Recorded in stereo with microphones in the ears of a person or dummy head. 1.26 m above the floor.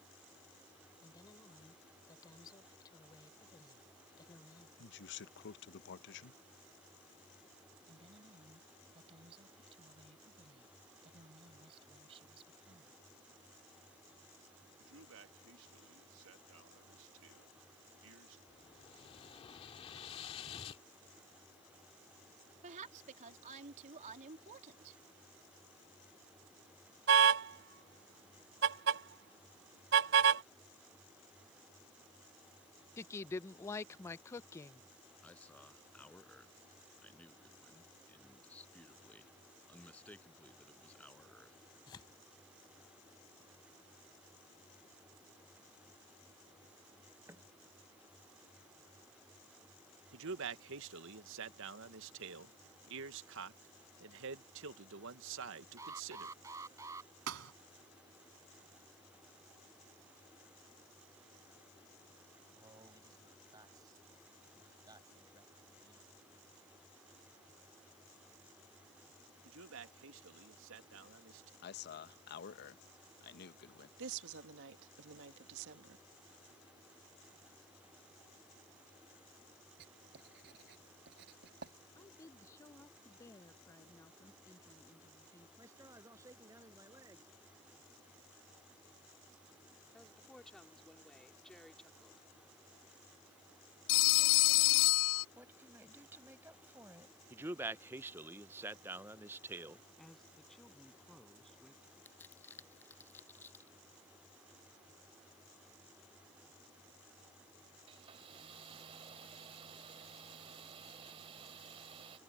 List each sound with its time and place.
1.0 s a woman speaking: 20° left (ahead or behind)
4.8 s a man speaking: 60° left (ahead or behind)
7.9 s a woman speaking: 30° right (ahead or behind)
14.8 s a man speaking: 75° right (ahead or behind)
18.5 s an explosion: 30° left (ahead or behind)
22.6 s a woman speaking: 40° right (ahead or behind)
27.1 s a car horn: 65° right (ahead or behind)
33.0 s a woman speaking: 15° left (ahead or behind)
35.2 s a man speaking: 10° left (ahead or behind)
41.9 s tearing paper: 25° left (ahead or behind)
47.3 s knocking: 15° right (ahead or behind)
50.1 s a man speaking: 60° right (ahead or behind)
55.8 s an alarm: 20° right (ahead or behind)
57.3 s a thud: 80° right
62.5 s a man speaking: 20° right (ahead or behind)
69.4 s a man speaking: 65° right (ahead or behind)
71.6 s a man speaking: 55° left (ahead or behind)
74.0 s a woman speaking: 70° right (ahead or behind)
79.8 s writing: 60° right (ahead or behind)
82.0 s a woman speaking: 15° left (ahead or behind)
85.6 s a man speaking: 15° right (ahead or behind)
89.9 s a woman speaking: 5° left (ahead or behind)
93.9 s a phone ringing: 70° left (ahead or behind)
95.3 s a woman speaking: 10° right (ahead or behind)
97.3 s a man speaking: 15° right (ahead or behind)
100.0 s a man speaking: centre (ahead or behind)
102.0 s a crack: 10° left (ahead or behind)
107.9 s a hair dryer: 30° right (ahead or behind)